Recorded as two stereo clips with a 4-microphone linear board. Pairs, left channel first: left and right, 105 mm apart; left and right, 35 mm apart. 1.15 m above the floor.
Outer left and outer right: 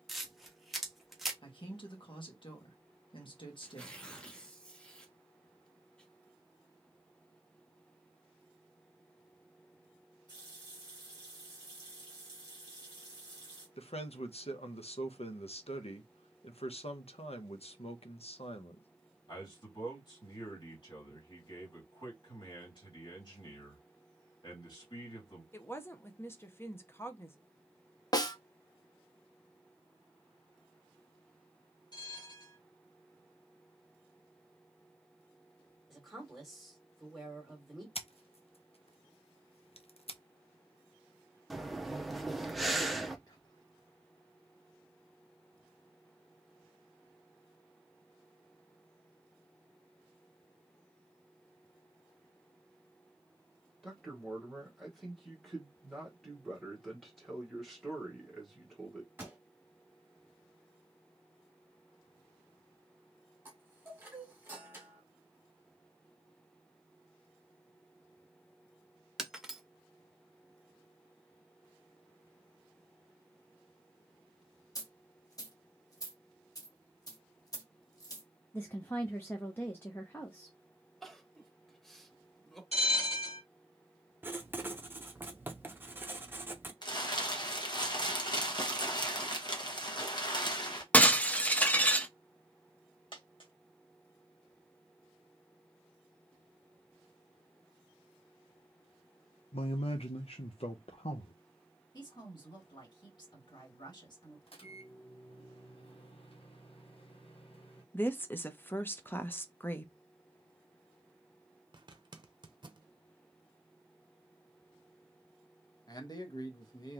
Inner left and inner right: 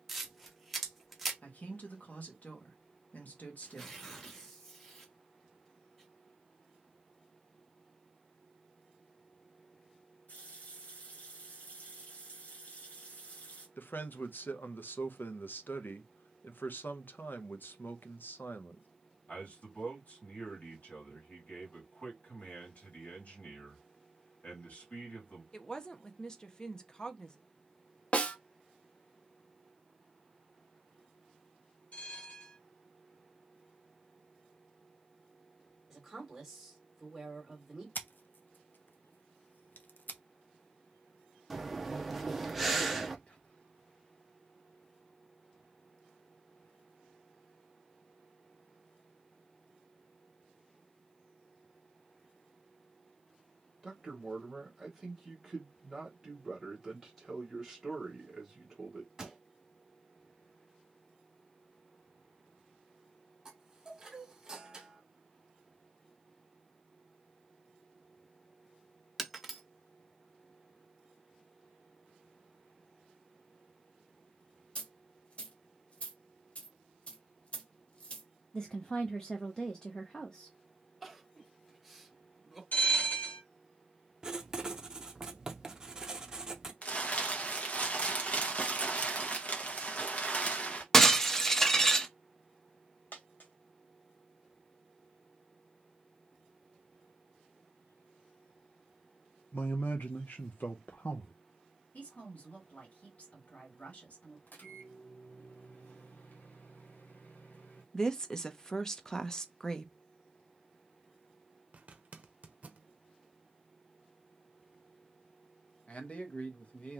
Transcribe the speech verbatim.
I came to the closet door and stood still. The friends would sit on the sofa in the study, and for some time would smoke in silence. As the boats neared each other, he gave a quick command to the engineer, and the speed of the... It wasn't with Mister Finn's cognizance. His accomplice, the wearer of the meat... Doctor Mortimer, I think you could not do better than to tell your story as you told it. This confined her several days to her house. My imagination felt power. These homes looked like heaps of dried rushes. This is a first-class scrape. And they agreed with me.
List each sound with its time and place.
0.1 s a camera shutter: centre (ahead or behind), 1.1 m
1.4 s a man speaking: 55° left (ahead or behind), 1.5 m
3.6 s tearing paper: 10° left (ahead or behind), 1.5 m
10.3 s a running tap: 50° left (ahead or behind), 2.5 m
13.8 s a man speaking: 80° left, 0.7 m
19.3 s a man speaking: 45° left (ahead or behind), 2.5 m
25.5 s a woman speaking: 25° left (ahead or behind), 0.8 m
28.1 s a snare drum: 40° left (ahead or behind), 0.8 m
31.9 s a bell: 45° left (ahead or behind), 2.5 m
35.9 s a woman speaking: centre (ahead or behind), 1.8 m
38.0 s scissors: 75° left (ahead or behind), 0.6 m
41.5 s breathing: centre (ahead or behind), 0.7 m
43.3 s whispering: 40° left (ahead or behind), 1.0 m
53.8 s a man speaking: centre (ahead or behind), 1.3 m
59.2 s a pop: 15° right (ahead or behind), 1.9 m
63.5 s a chime: 20° right (ahead or behind), 1.6 m
69.2 s breaking glass: 5° right (ahead or behind), 0.8 m
74.8 s a dropped coin: 35° left (ahead or behind), 1.3 m
78.5 s a woman speaking: 20° left (ahead or behind), 0.7 m
81.0 s crying: centre (ahead or behind), 1.0 m
82.7 s a bell: 75° left (ahead or behind), 2.0 m
84.2 s writing: 20° right (ahead or behind), 0.7 m
86.8 s crumpling: 45° left (ahead or behind), 1.0 m
90.9 s breaking glass: 15° left (ahead or behind), 0.6 m
93.1 s a dropped coin: 55° left (ahead or behind), 2 m
99.5 s a man speaking: 75° left (ahead or behind), 0.6 m
101.9 s a woman speaking: 45° left (ahead or behind), 2.5 m
104.5 s a microwave: 65° left (ahead or behind), 1.2 m
107.9 s a woman speaking: 20° left (ahead or behind), 0.7 m
111.7 s a zipper: 45° right (ahead or behind), 0.7 m
115.9 s a man speaking: 40° left (ahead or behind), 1.1 m